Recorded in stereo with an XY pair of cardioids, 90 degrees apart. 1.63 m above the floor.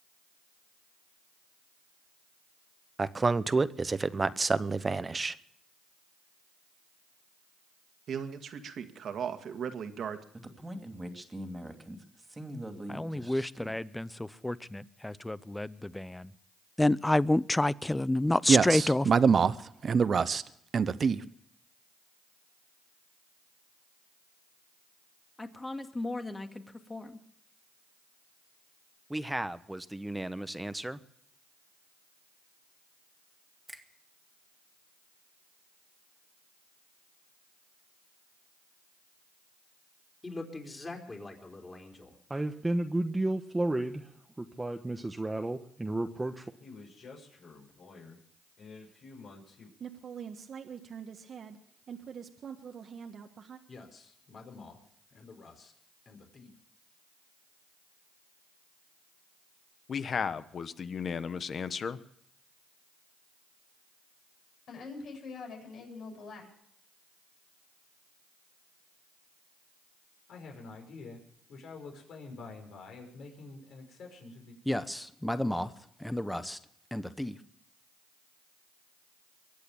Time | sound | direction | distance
3.0 | a man speaking | 25° right | 0.9 m
8.1 | a man speaking | 65° right | 2.0 m
10.3 | a man speaking | 15° right | 2.5 m
12.9 | a man speaking | 10° left | 0.8 m
16.8 | a woman speaking | 10° left | 0.5 m
18.5 | a man speaking | 45° right | 0.8 m
25.4 | a woman speaking | 20° left | 2 m
29.1 | a man speaking | 5° right | 1.0 m
33.7 | a finger snap | 5° right | 2 m
40.2 | a man speaking | 25° left | 4 m
42.3 | a man speaking | 15° right | 1.1 m
46.6 | a man speaking | 60° left | 6.5 m
49.8 | a woman speaking | 55° right | 1.4 m
53.7 | a man speaking | 50° left | 4.5 m
59.9 | a man speaking | 50° left | 1.1 m
64.7 | a woman speaking | 65° left | 8.5 m
70.3 | a man speaking | 70° left | 6 m
74.7 | a man speaking | 5° left | 1.1 m